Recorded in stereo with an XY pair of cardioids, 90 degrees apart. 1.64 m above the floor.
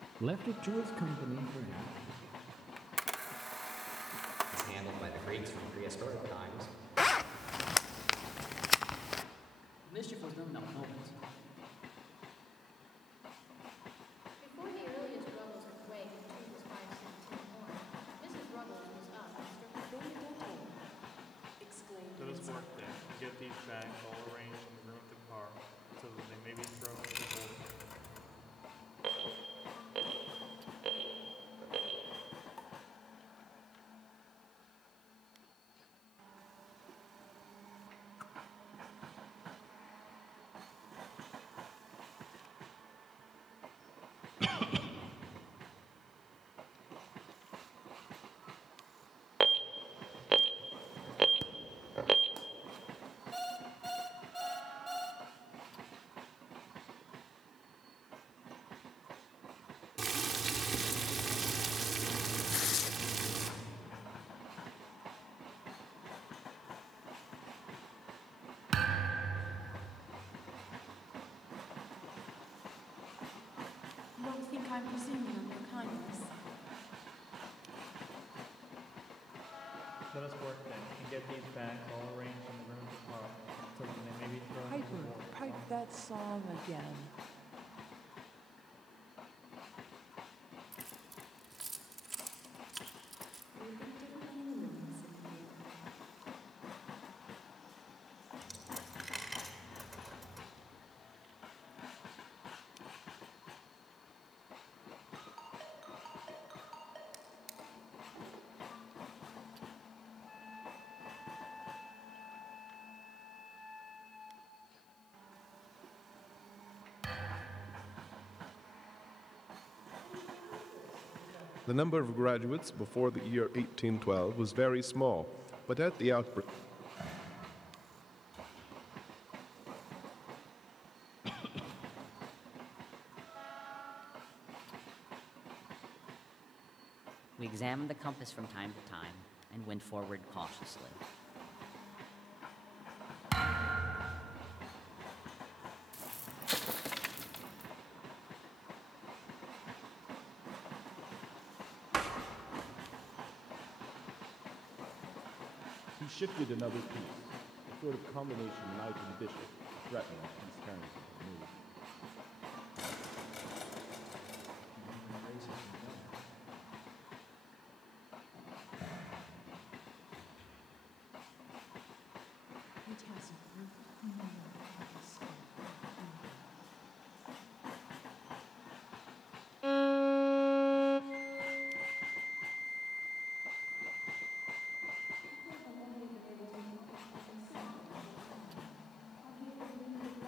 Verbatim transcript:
left it to his company for now. It's handled by the Greeks from prehistoric times. Mischief was done in that moment. Before the earliest Ruggles could wake and treat his wife seventeen more, Missus Ruggles was up and struck a big dental. Exclaimed. Let us work then. Get these bags all arranged in the room at the car so that they may be thrown into the bowl. I think I'm presuming on your kindness. Let us work then and get these bags all arranged in the room tomorrow so that they may be thrown into the bowl. Pipe that song again. The number of graduates before the year eighteen twelve was very small, but at the outbreak we examined the compass from time to time and went forward cautiously. He shifted another piece, a sort of combination knight and bishop, threatening Prince Carrington to move.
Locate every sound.
0.2 s a man speaking: 35° right, 0.7 m; by 1.9 s 10° right, 3 m
2.8 s a camera shutter: 5° right, 0.5 m
4.5 s a man speaking: 50° right, 4.5 m
7.0 s a zipper: 30° left, 0.7 m
9.9 s a man speaking: 60° left, 4 m
14.4 s a woman speaking: 35° left, 7.5 m
19.8 s a woman speaking: 15° left, 5.5 m
22.2 s a man speaking: 15° left, 3.5 m
26.6 s a dropped coin: 50° left, 3.5 m
29.0 s an alarm: 65° right, 4 m
32.6 s a pop: 25° left, 1.9 m
38.2 s a whoosh: 20° left, 1.5 m
44.4 s a cough: 30° right, 1.7 m
49.4 s an alarm: 35° right, 1.0 m
51.4 s an explosion: 45° right, 1.2 m
53.3 s an alarm clock: 10° right, 3 m
60.0 s boiling: 45° right, 3 m
62.5 s tearing paper: 65° left, 0.9 m
68.7 s a thud: 60° right, 4.5 m
74.2 s a woman speaking: 15° left, 4.5 m
80.1 s a man speaking: 15° left, 2 m
84.7 s a woman speaking: 40° right, 1.1 m
90.7 s keys jangling: 25° right, 3 m
93.5 s a woman speaking: 25° right, 5.5 m
98.4 s a dropped coin: 5° right, 3.5 m
105.2 s a ringtone: 25° right, 9 m
107.1 s a drawer: 60° right, 3 m
110.2 s a flute: 40° left, 3.5 m
117.0 s a thud: 20° right, 3.5 m
120.0 s a woman speaking: 70° right, 8.5 m
121.7 s a man speaking: 10° left, 0.6 m
126.5 s a cupboard door: 15° right, 9 m
131.2 s a cough: 25° left, 1.5 m
137.4 s a man speaking: straight ahead, 0.8 m
143.3 s a thud: 30° right, 4.5 m
145.9 s an explosion: 10° left, 1.2 m
151.9 s a door slam: 40° right, 3 m
156.0 s a man speaking: 40° right, 1.2 m
162.8 s a drawer: 50° left, 4.5 m
164.8 s a man speaking: 55° left, 2.5 m
168.3 s a cupboard door: 55° left, 10 m
172.9 s a woman speaking: 70° left, 2.0 m
179.6 s a violin: 5° left, 0.9 m
181.1 s a flute: 10° left, 9 m
185.3 s a woman speaking: 60° left, 4.5 m